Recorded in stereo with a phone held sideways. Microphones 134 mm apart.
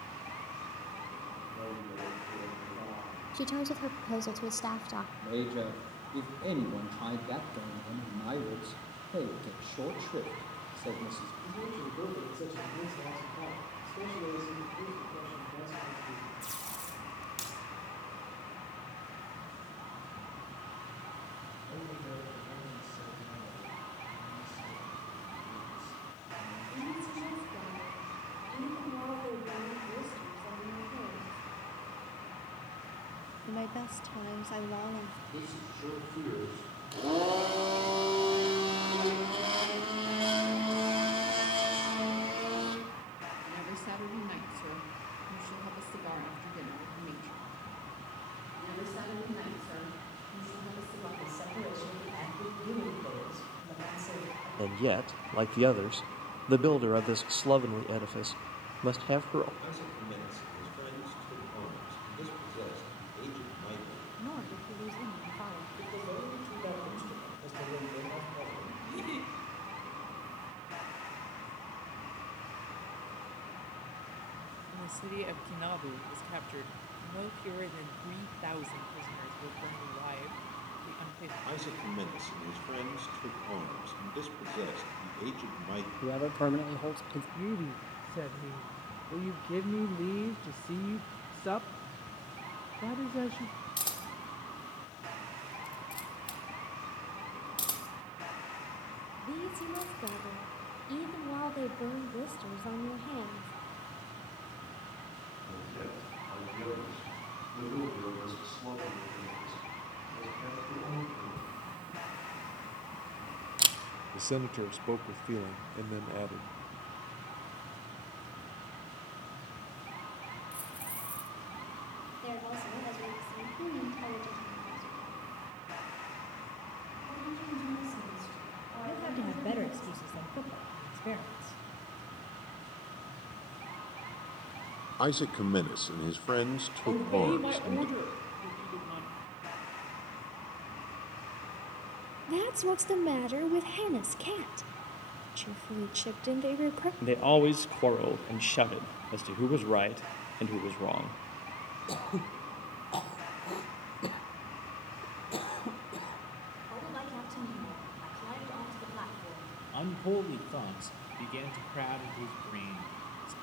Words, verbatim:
She turns with her proposal to a staff doc. Major, if anyone tried that going on in my woods, they would get short shrift, said Missus B. In my best times, I long after. This is short fuse. Every Saturday night, sir, you shall have a cigar after dinner with the matron. Every Saturday night, sir, you shall have a cigar. The separation of the active human players from the passive. And yet, like the others, the builder of this slovenly edifice must have her own. The city of Kinabu was captured. No fewer than three thousand prisoners were burned alive. The unfaithful Isaac Menace and his friends took arms and dispossessed the aged Mike. Whoever permanently holds his beauty, said he, will you give me leave to see you sup? That is as you. These you must gather, even while they burn blisters on your hands. And yet, like the others, the builder of this slovenly edifice must have her own building. The senator spoke with feeling and then added, there also, as we have seen, very intelligent members. You'll have to have better excuses than football and experiments. Isaac Comenius and his friends took Obey arms and... That's what's the matter with Hannah's cat. Cheerfully chipped in they repro- They always quarreled and shouted as to who was right and who was wrong. All like Captain Nemo, I climbed onto the platform. Unholy thoughts began to crowd into his brain.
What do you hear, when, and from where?
1.5 s a man speaking: 85° right, 8 m
3.3 s a woman speaking: 25° left (ahead or behind), 0.9 m
5.2 s a man speaking: 35° right (ahead or behind), 2 m
11.4 s a man speaking: 60° left (ahead or behind), 4.5 m
16.4 s tape being pulled: centre (ahead or behind), 7 m
21.7 s a man speaking: 10° left (ahead or behind), 8.5 m
26.6 s a woman speaking: 30° right (ahead or behind), 6.5 m
33.5 s a woman speaking: 70° left (ahead or behind), 0.8 m
35.3 s a man speaking: 35° right (ahead or behind), 5.5 m
36.9 s a blender: 40° right (ahead or behind), 4 m
43.4 s a woman speaking: 85° right, 2.5 m
48.5 s a woman speaking: 25° right (ahead or behind), 8.5 m
51.2 s a man speaking: 25° right (ahead or behind), 9 m
54.6 s a man speaking: 40° right (ahead or behind), 0.6 m
59.6 s a man speaking: 55° left (ahead or behind), 6 m
64.2 s a woman speaking: 5° left (ahead or behind), 2.5 m
65.8 s a man speaking: 70° right (ahead or behind), 5 m
68.8 s a giggle: 50° right (ahead or behind), 4 m
74.7 s a woman speaking: 70° right (ahead or behind), 0.8 m
81.5 s a man speaking: 55° right (ahead or behind), 2 m
86.0 s a man speaking: 35° left (ahead or behind), 0.7 m
87.3 s a woman speaking: 10° left (ahead or behind), 0.6 m
93.8 s a camera shutter: 35° left (ahead or behind), 3 m
99.2 s a woman speaking: 40° left (ahead or behind), 1.5 m
105.5 s a man speaking: 35° right (ahead or behind), 9.5 m
111.4 s a camera shutter: 35° right (ahead or behind), 0.9 m
114.1 s a man speaking: 70° right (ahead or behind), 0.6 m
120.5 s keys jangling: 10° right (ahead or behind), 1.1 m
122.2 s a woman speaking: 65° left (ahead or behind), 4.5 m
127.1 s a woman speaking: 20° left (ahead or behind), 8.5 m
128.9 s a woman speaking: 70° left (ahead or behind), 1.6 m
135.0 s a man speaking: 35° left (ahead or behind), 0.7 m
136.8 s a woman speaking: 50° right (ahead or behind), 3 m
142.3 s a woman speaking: 60° right (ahead or behind), 0.6 m
147.0 s a man speaking: 65° left (ahead or behind), 0.7 m
151.9 s throat clearing: 40° left (ahead or behind), 0.7 m
156.7 s a woman speaking: 5° left (ahead or behind), 5 m
159.7 s a man speaking: 85° left, 1.6 m